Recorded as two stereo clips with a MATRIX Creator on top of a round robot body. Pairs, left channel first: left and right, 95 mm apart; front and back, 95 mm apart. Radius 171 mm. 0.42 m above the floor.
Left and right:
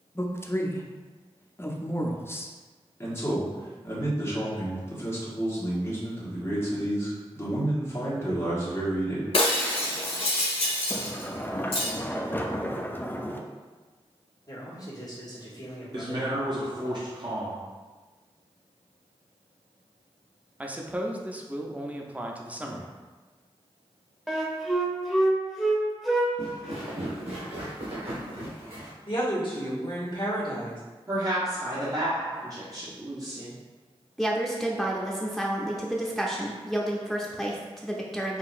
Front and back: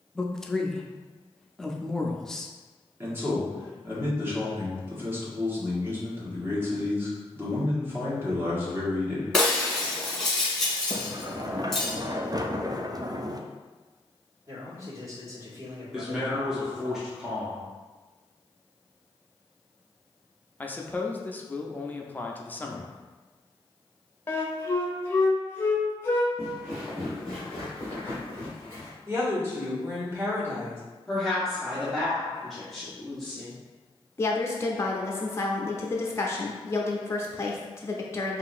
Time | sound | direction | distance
0.1 | a man speaking | 80° left | 0.7 m
3.0 | a man speaking | 130° left | 1.6 m
9.3 | breaking glass | 85° left | 0.9 m
10.9 | a sliding door | 150° left | 0.6 m
14.5 | a man speaking | 130° left | 1.8 m
15.9 | a man speaking | 100° right | 1.2 m
20.6 | a man speaking | 40° right | 0.7 m
24.3 | a flute | 5° right | 1.0 m
26.4 | footsteps | 110° right | 0.6 m
29.1 | a woman speaking | 125° left | 1.5 m
31.1 | a woman speaking | 85° right | 1.3 m
34.2 | a woman speaking | 5° left | 0.7 m